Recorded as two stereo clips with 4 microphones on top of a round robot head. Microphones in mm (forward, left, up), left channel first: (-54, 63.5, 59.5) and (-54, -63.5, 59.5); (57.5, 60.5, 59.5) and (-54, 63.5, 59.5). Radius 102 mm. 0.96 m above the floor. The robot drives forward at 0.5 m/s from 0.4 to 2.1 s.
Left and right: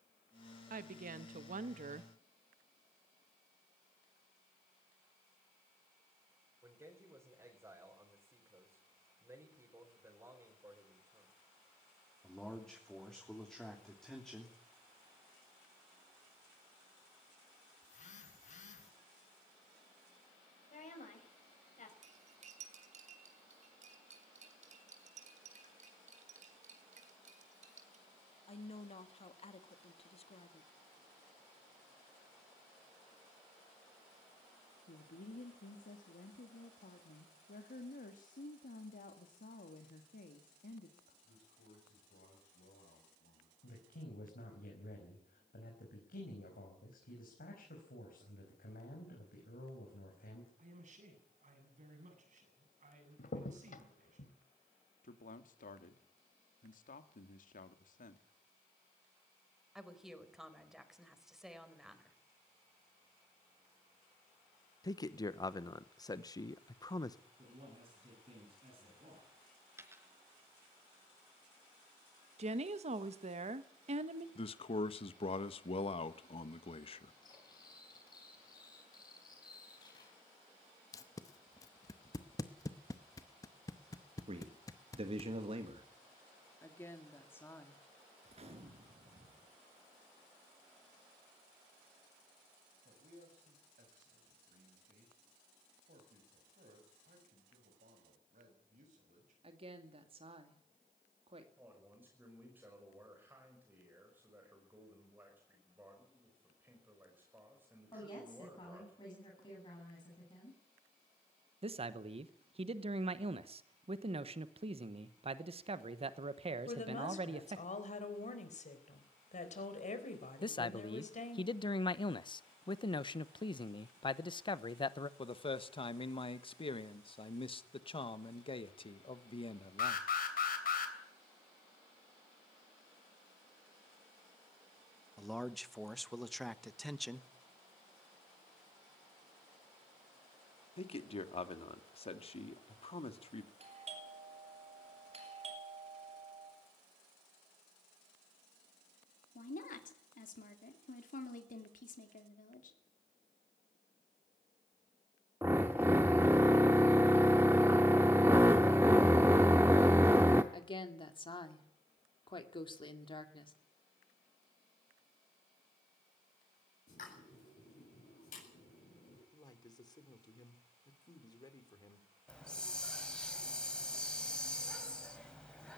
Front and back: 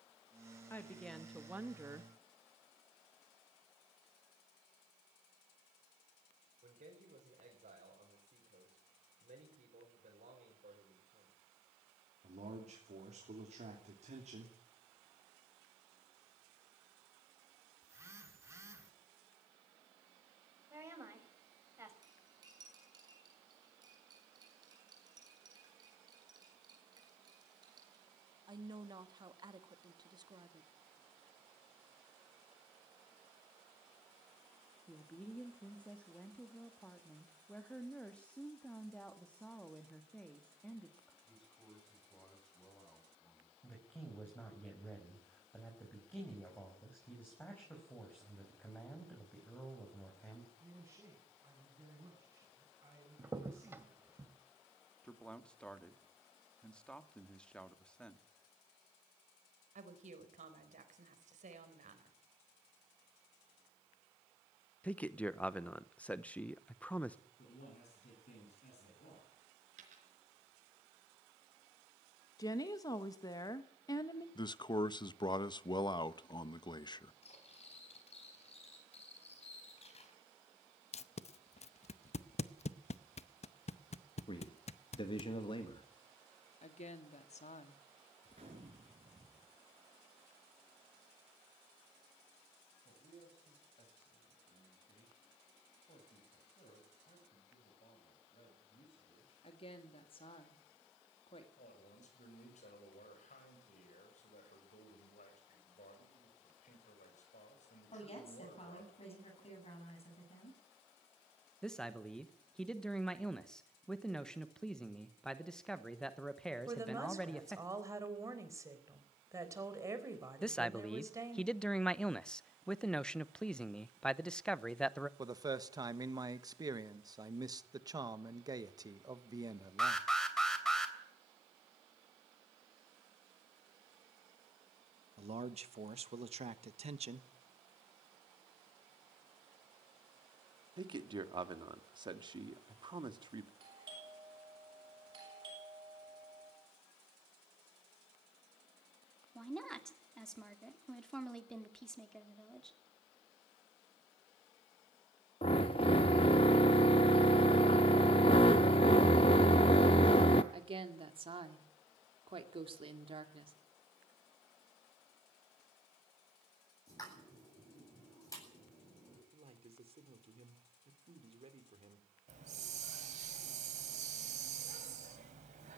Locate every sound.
0.7 s a woman speaking: 75° right, 1.0 m; by 2.1 s 115° right, 1.0 m
6.6 s a man speaking: 160° right, 5 m
12.2 s a man speaking: 175° left, 3 m
17.8 s a phone buzzing: 115° left, 2.5 m
20.7 s a woman speaking: 115° left, 6 m
22.0 s cutlery clinking: 115° right, 3 m
28.5 s a woman speaking: 130° left, 1.8 m
34.9 s a woman speaking: 80° left, 1.9 m
41.2 s a man speaking: 70° left, 7.5 m
43.6 s a man speaking: 70° left, 5.5 m
50.6 s a man speaking: 110° right, 8 m
53.2 s a crack: 110° left, 2.5 m
55.0 s a man speaking: 80° left, 2 m
59.8 s a woman speaking: 175° right, 4.5 m
64.8 s a man speaking: 65° left, 0.9 m
67.4 s a man speaking: 35° right, 9 m
69.8 s a dropped coin: 160° right, 4 m
72.4 s a woman speaking: 60° right, 1.1 m
74.3 s a man speaking: 45° left, 1.0 m
77.2 s cutlery clinking: 25° left, 4.5 m
80.9 s tape being pulled: 20° left, 0.7 m
84.3 s a man speaking: 45° right, 1.6 m
86.6 s a woman speaking: 15° left, 1.5 m
88.2 s a gunshot: 125° right, 3 m
92.8 s a man speaking: 50° right, 6.5 m
99.4 s a woman speaking: 40° right, 2.5 m
101.6 s a man speaking: 10° right, 6 m
107.9 s a woman speaking: 25° left, 9 m
111.6 s a man speaking: 85° right, 1.0 m
116.7 s a woman speaking: 115° left, 4 m
120.4 s a man speaking: 75° left, 0.9 m
125.2 s a man speaking: 130° left, 1.3 m
129.8 s an alarm: 85° left, 3 m
135.2 s a man speaking: straight behind, 1.1 m
140.8 s a man speaking: 130° left, 1.8 m
143.6 s a doorbell: 125° right, 7 m
149.3 s a woman speaking: 85° left, 3 m
155.4 s a drill: 15° right, 0.6 m
160.5 s a woman speaking: 140° left, 2 m
166.9 s a pop: 60° left, 8 m
169.3 s a man speaking: 150° left, 2.5 m
172.3 s a hiss: 175° left, 3 m